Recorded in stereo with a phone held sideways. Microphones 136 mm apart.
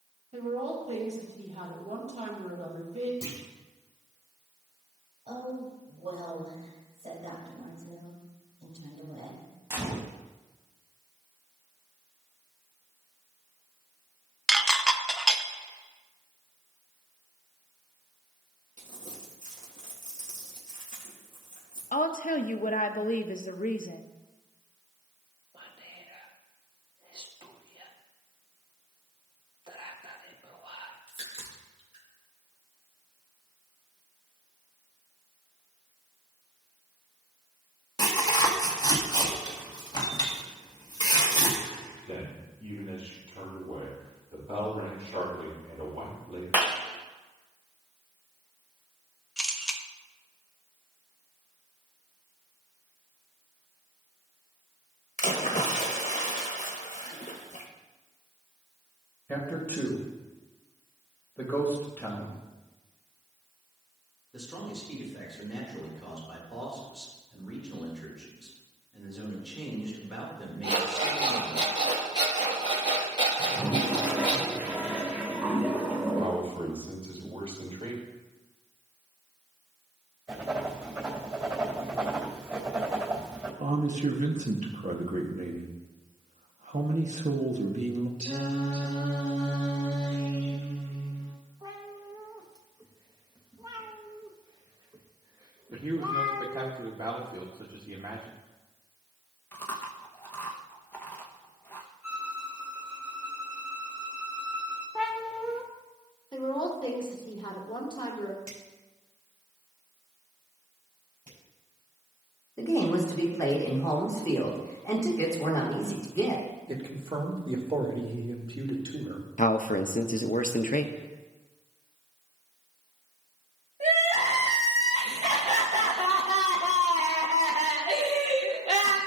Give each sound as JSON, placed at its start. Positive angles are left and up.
{"t": 0.3, "sound": "a woman speaking", "side_deg": -55, "distance_m": 3.0}
{"t": 3.2, "sound": "a clunk", "side_deg": 45, "distance_m": 2.0}
{"t": 5.3, "sound": "a woman speaking", "side_deg": -50, "distance_m": 3.5}
{"t": 9.7, "sound": "a gunshot", "side_deg": -15, "distance_m": 1.4}
{"t": 14.5, "sound": "dishes clattering", "side_deg": 5, "distance_m": 0.5}
{"t": 18.8, "sound": "crumpling", "side_deg": -65, "distance_m": 1.8}
{"t": 21.9, "sound": "a woman speaking", "side_deg": 75, "distance_m": 0.6}
{"t": 25.5, "sound": "whispering", "side_deg": -35, "distance_m": 1.4}
{"t": 31.1, "sound": "a crack", "side_deg": -45, "distance_m": 2.5}
{"t": 38.0, "sound": "tearing paper", "side_deg": 30, "distance_m": 1.5}
{"t": 42.1, "sound": "a man speaking", "side_deg": -50, "distance_m": 4.5}
{"t": 46.5, "sound": "a clap", "side_deg": -10, "distance_m": 1.7}
{"t": 49.4, "sound": "a camera shutter", "side_deg": 5, "distance_m": 0.8}
{"t": 55.2, "sound": "a splash", "side_deg": 65, "distance_m": 1.3}
{"t": 59.3, "sound": "a man speaking", "side_deg": 15, "distance_m": 2.0}
{"t": 64.3, "sound": "a man speaking", "side_deg": -5, "distance_m": 2.5}
{"t": 70.6, "sound": "an alarm clock", "side_deg": -35, "distance_m": 4.5}
{"t": 73.4, "sound": "a toilet flushing", "side_deg": -15, "distance_m": 1.4}
{"t": 76.2, "sound": "a man speaking", "side_deg": -45, "distance_m": 2.5}
{"t": 80.3, "sound": "writing", "side_deg": -25, "distance_m": 2.5}
{"t": 83.6, "sound": "a man speaking", "side_deg": -65, "distance_m": 1.1}
{"t": 88.2, "sound": "singing", "side_deg": -80, "distance_m": 4.5}
{"t": 91.6, "sound": "a cat meowing", "side_deg": -30, "distance_m": 1.0}
{"t": 95.7, "sound": "a man speaking", "side_deg": -40, "distance_m": 1.1}
{"t": 99.5, "sound": "chewing", "side_deg": 15, "distance_m": 0.9}
{"t": 102.0, "sound": "a violin", "side_deg": -15, "distance_m": 2.5}
{"t": 105.0, "sound": "a cat meowing", "side_deg": -5, "distance_m": 1.2}
{"t": 106.3, "sound": "a woman speaking", "side_deg": 35, "distance_m": 1.8}
{"t": 108.5, "sound": "a finger snap", "side_deg": -90, "distance_m": 4.5}
{"t": 112.6, "sound": "a woman speaking", "side_deg": 25, "distance_m": 1.9}
{"t": 116.7, "sound": "a man speaking", "side_deg": -35, "distance_m": 1.5}
{"t": 119.4, "sound": "a man speaking", "side_deg": 75, "distance_m": 0.6}
{"t": 123.8, "sound": "crying", "side_deg": -55, "distance_m": 1.5}